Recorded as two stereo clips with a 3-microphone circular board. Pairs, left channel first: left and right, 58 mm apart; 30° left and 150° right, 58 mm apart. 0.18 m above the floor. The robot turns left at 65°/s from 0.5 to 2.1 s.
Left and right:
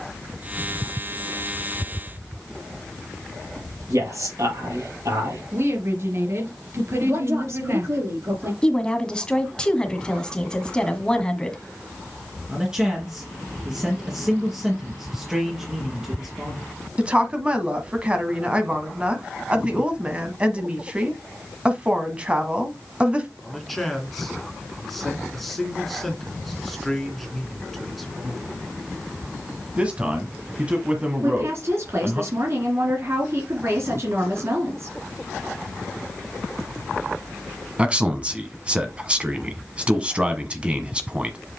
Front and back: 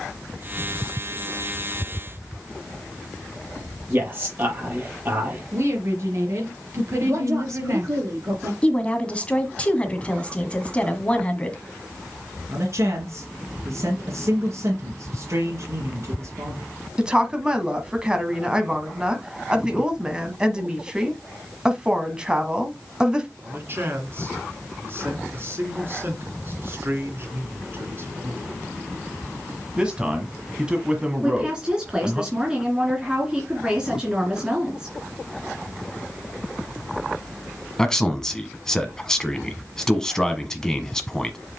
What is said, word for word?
Yes, I, I. We originated to put it Blood in the river. He went out and destroyed two hundred Philistines instead of one hundred. On a chance, he sent a single sentence of strange meaning to his father. To talk of my love for Katerina Ivanovna, of the old man and Dmitri, of foreign travel, of the... On a chance, he sent a single sentence of strange meaning to his father. This time, he took with him a rope. We passed his place this morning and wondered how he could raise such enormous melons. Excellency, said Pastrini, still striving to gain his point,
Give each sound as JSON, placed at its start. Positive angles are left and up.
{"t": 3.9, "sound": "a man speaking", "azimuth_deg": -100, "distance_m": 5.0}
{"t": 5.5, "sound": "a woman speaking", "azimuth_deg": -120, "distance_m": 4.0}
{"t": 7.0, "sound": "a woman speaking", "azimuth_deg": -120, "distance_m": 5.0}
{"t": 8.6, "sound": "a woman speaking", "azimuth_deg": 45, "distance_m": 1.4}
{"t": 12.5, "sound": "a man speaking", "azimuth_deg": -165, "distance_m": 2.5}
{"t": 17.0, "sound": "a woman speaking", "azimuth_deg": -105, "distance_m": 1.3}
{"t": 23.4, "sound": "a man speaking", "azimuth_deg": 175, "distance_m": 2.5}
{"t": 29.8, "sound": "a man speaking", "azimuth_deg": -105, "distance_m": 1.4}
{"t": 31.2, "sound": "a woman speaking", "azimuth_deg": -80, "distance_m": 2.5}
{"t": 37.8, "sound": "a man speaking", "azimuth_deg": -45, "distance_m": 1.3}